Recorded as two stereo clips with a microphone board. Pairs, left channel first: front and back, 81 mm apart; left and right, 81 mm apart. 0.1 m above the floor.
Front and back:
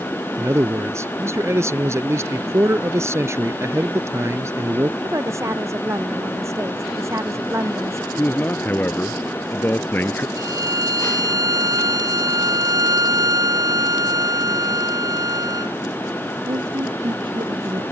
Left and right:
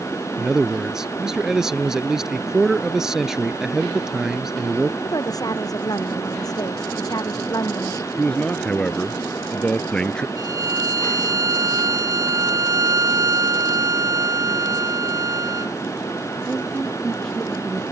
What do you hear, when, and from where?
0.4 s a man speaking: 170° right
5.0 s a woman speaking: 130° left
8.2 s a man speaking: 25° left
10.4 s a violin: 135° right
16.4 s a woman speaking: 175° left